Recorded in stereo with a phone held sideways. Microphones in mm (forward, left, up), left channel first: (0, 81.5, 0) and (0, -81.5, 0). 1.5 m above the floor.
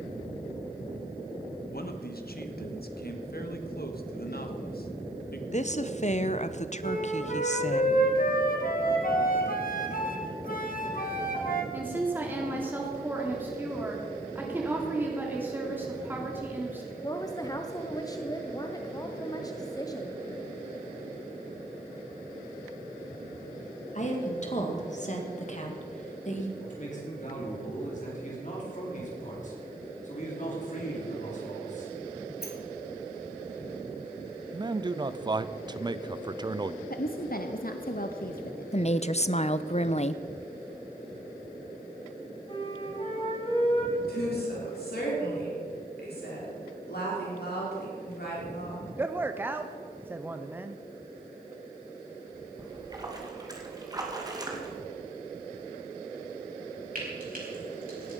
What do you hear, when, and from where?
1.7 s a man speaking: 75° left (ahead or behind), 1.2 m
5.5 s a woman speaking: 45° left (ahead or behind), 0.7 m
6.8 s a flute: 60° left (ahead or behind), 2 m
11.7 s a woman speaking: 10° right (ahead or behind), 3 m
17.0 s a woman speaking: 25° left (ahead or behind), 0.8 m
23.9 s a woman speaking: 50° left (ahead or behind), 2.5 m
26.6 s a man speaking: 50° left (ahead or behind), 4 m
32.4 s a sliding door: 75° left (ahead or behind), 2 m
34.5 s a man speaking: 25° right (ahead or behind), 0.6 m
36.9 s a woman speaking: 65° left (ahead or behind), 0.7 m
38.7 s a woman speaking: 45° left (ahead or behind), 0.5 m
42.5 s a flute: 40° left (ahead or behind), 4 m
44.1 s a woman speaking: 80° left, 5 m
49.0 s a man speaking: 15° right (ahead or behind), 0.5 m
52.6 s a splash: 25° right (ahead or behind), 2 m
57.0 s frying: 60° right (ahead or behind), 5 m